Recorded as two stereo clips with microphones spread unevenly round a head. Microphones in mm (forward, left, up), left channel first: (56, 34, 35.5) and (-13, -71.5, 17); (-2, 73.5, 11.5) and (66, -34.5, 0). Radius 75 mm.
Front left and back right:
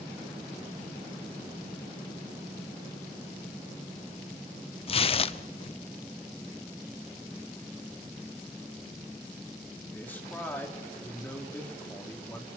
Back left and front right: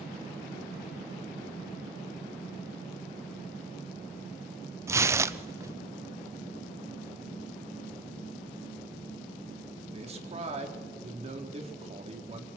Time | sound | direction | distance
4.9 | tearing paper | 10° left | 0.8 m
9.9 | a man speaking | 20° right | 3.5 m